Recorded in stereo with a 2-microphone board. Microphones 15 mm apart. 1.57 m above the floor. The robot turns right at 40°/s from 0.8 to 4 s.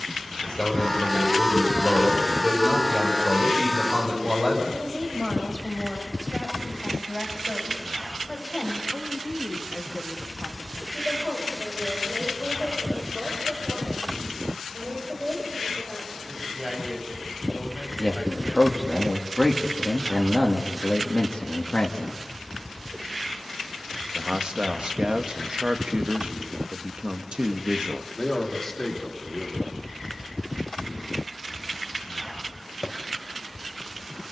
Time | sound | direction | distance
0.4 | a man speaking | 105° left | 9 m
4.7 | a woman speaking | 45° left (ahead or behind) | 7 m
8.9 | a woman speaking | 90° right | 3 m
10.9 | a woman speaking | 75° right (ahead or behind) | 8.5 m
16.3 | a man speaking | 60° right (ahead or behind) | 8 m
18.0 | a man speaking | 55° left (ahead or behind) | 2.5 m
24.1 | a man speaking | 70° right (ahead or behind) | 1.8 m
28.2 | a man speaking | 20° left (ahead or behind) | 3.5 m
32.8 | a thud | 15° right (ahead or behind) | 1.5 m